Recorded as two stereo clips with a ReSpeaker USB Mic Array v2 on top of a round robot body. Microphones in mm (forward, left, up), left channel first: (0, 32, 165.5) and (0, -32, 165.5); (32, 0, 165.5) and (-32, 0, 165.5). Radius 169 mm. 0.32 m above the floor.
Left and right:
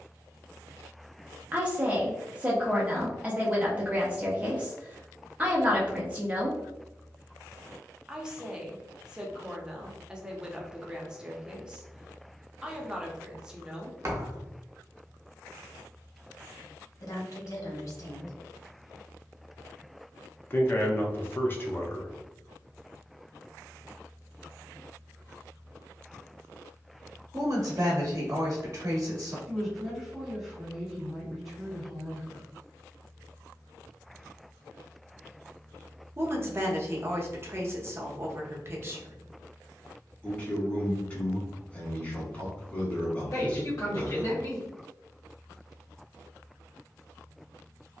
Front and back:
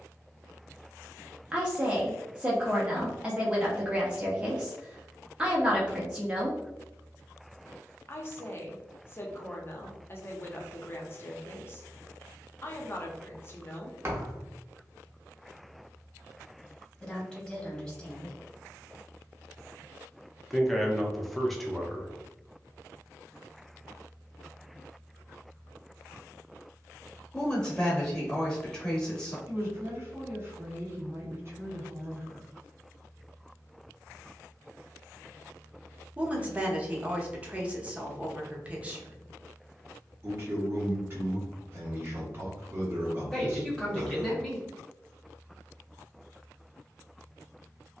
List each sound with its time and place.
1.5 s a woman speaking: 130° right, 0.9 m
8.1 s a woman speaking: 20° right, 1.0 m
14.0 s a thud: 135° right, 1.0 m
17.0 s a woman speaking: 80° left, 1.7 m
20.5 s a man speaking: 90° left, 0.9 m
27.3 s a woman speaking: 75° right, 1.1 m
29.5 s a woman speaking: 175° right, 1.5 m
36.2 s a woman speaking: 120° right, 1.1 m
40.2 s a man speaking: 150° left, 1.9 m
43.3 s a man speaking: 85° left, 1.7 m